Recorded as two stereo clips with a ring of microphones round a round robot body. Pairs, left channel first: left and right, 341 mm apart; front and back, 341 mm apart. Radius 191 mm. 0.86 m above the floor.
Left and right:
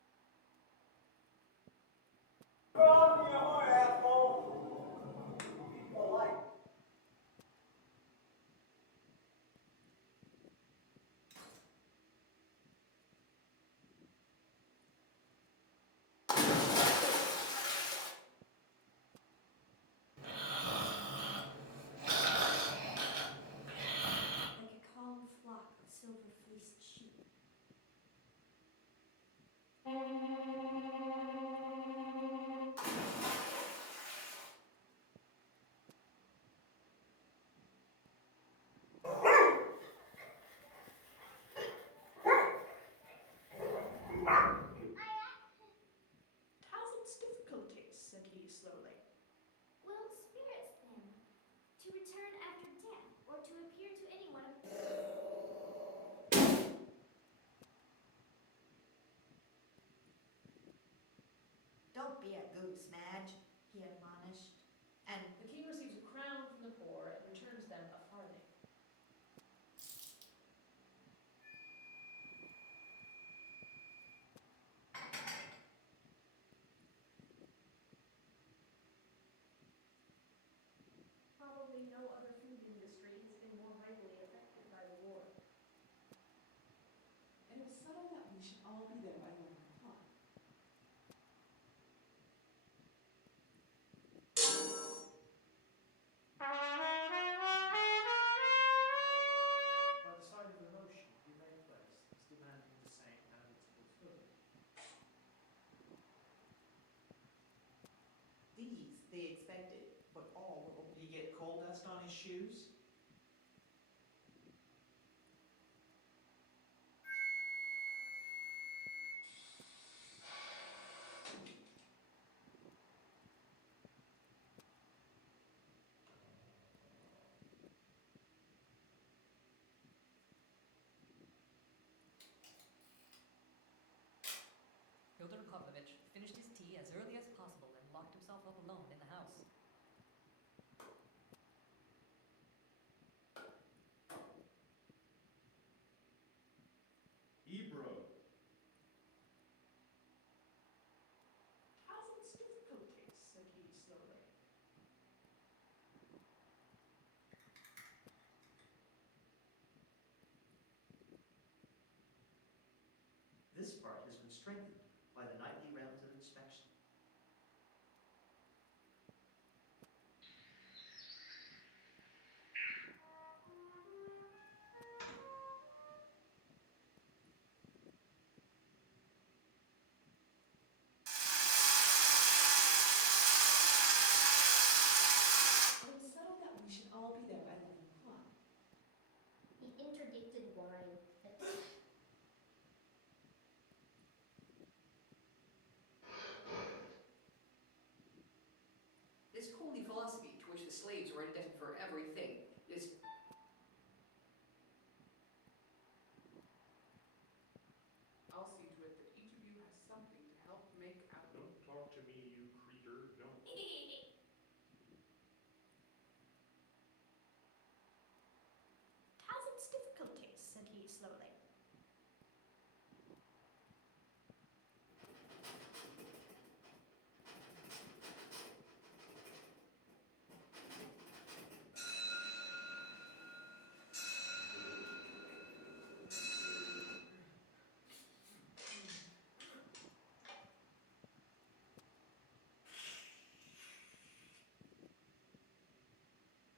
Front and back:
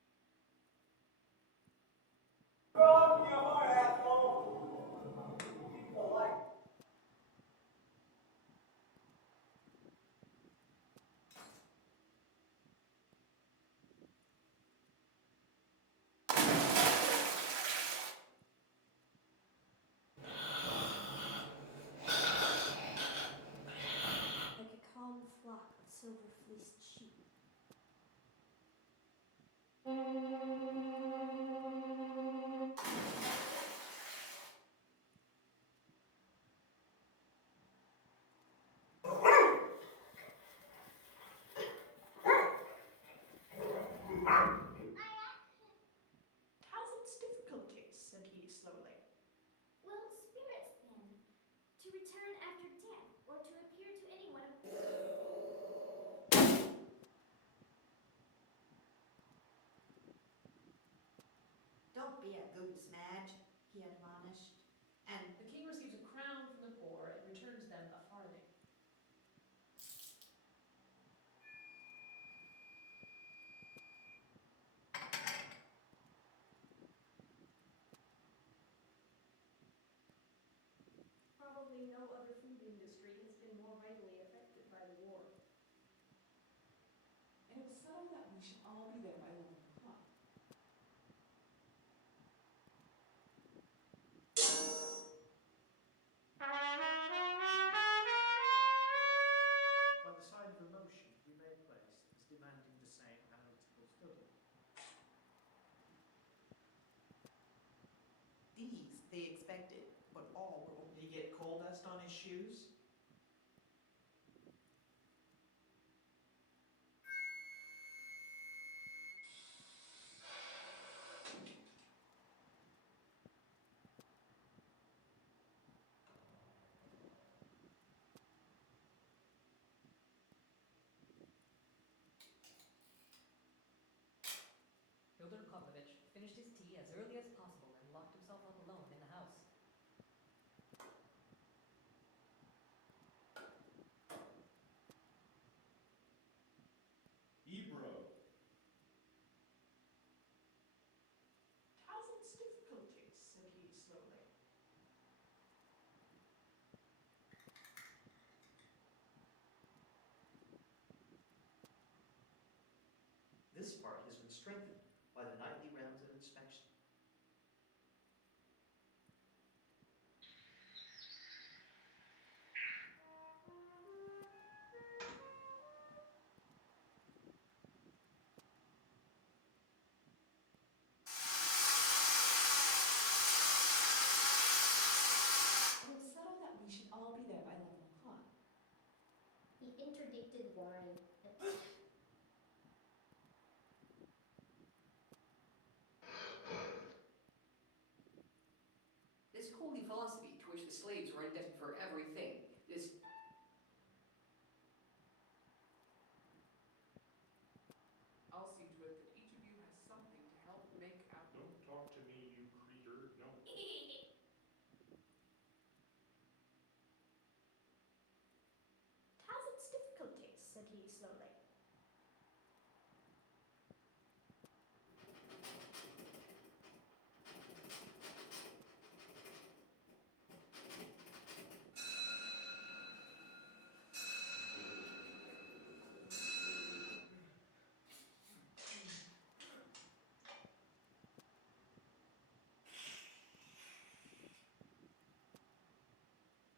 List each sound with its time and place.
2.8 s a shout: 140° left, 1.1 m; by 6.3 s 155° left, 3.5 m
5.4 s chopping: 65° left, 0.5 m
11.3 s a gunshot: 75° right, 1.0 m
16.3 s a splash: 170° left, 0.6 m
20.2 s snoring: 135° right, 0.6 m
24.6 s a woman speaking: 75° left, 0.7 m
29.9 s a violin: 105° left, 0.8 m
32.8 s a splash: 175° left, 1.6 m
39.0 s a dog barking: 5° left, 0.9 m
45.0 s a child speaking: 175° right, 0.9 m
46.6 s a woman speaking: 145° left, 1.2 m
49.8 s a woman speaking: 125° left, 1.4 m
54.6 s an explosion: 175° right, 1.1 m
56.3 s a door slam: 20° right, 0.5 m
61.9 s a woman speaking: straight behind, 1.3 m
65.4 s a woman speaking: 160° left, 1.9 m
69.8 s crumpling: 160° right, 0.7 m
71.4 s a flute: 140° left, 2 m
74.9 s dishes clattering: 5° left, 0.6 m
81.4 s a woman speaking: 40° right, 1.2 m
87.5 s a woman speaking: 140° left, 1.8 m
94.4 s a chime: straight behind, 1.0 m
96.4 s a trumpet: 165° left, 0.6 m
100.0 s a man speaking: 35° left, 0.9 m
104.8 s tearing paper: 35° left, 0.5 m
108.6 s a woman speaking: 10° right, 0.7 m
110.9 s a man speaking: 40° left, 1.4 m
117.0 s a flute: 45° left, 1.0 m
119.2 s a pop: 125° left, 1.2 m
126.1 s a squeak: 50° right, 0.9 m
132.2 s a camera shutter: 155° left, 1.5 m
135.2 s a man speaking: 85° right, 0.6 m
140.8 s chopping: 125° left, 1.5 m
144.1 s a thud: 140° left, 1.5 m
147.4 s a man speaking: 70° left, 1.3 m
151.8 s a woman speaking: 155° left, 1.7 m
157.3 s a rattle: 30° right, 0.9 m
163.5 s a man speaking: 60° left, 1.2 m
170.2 s a bird: straight behind, 1.7 m
173.0 s a flute: 40° right, 1.3 m
175.0 s snoring: 155° left, 2 m
181.1 s a drill: 80° right, 0.6 m
185.8 s a woman speaking: 150° left, 2 m
189.6 s a woman speaking: 40° right, 1.2 m
191.4 s a sneeze: 150° left, 1.7 m
196.0 s breathing: 10° left, 0.7 m
199.3 s a man speaking: 135° left, 1.5 m
203.0 s a piano: 125° left, 1.4 m
208.3 s a woman speaking: 145° left, 1.5 m
211.3 s a man speaking: 145° left, 1.9 m
213.4 s a giggle: 120° left, 1.6 m
219.2 s a woman speaking: 100° right, 0.6 m
224.9 s breathing: 10° right, 0.9 m
231.7 s a bell: 150° left, 1.7 m
237.1 s crying: 150° left, 2 m
238.6 s crushing: 145° left, 1.7 m
242.7 s laughter: 120° left, 1.0 m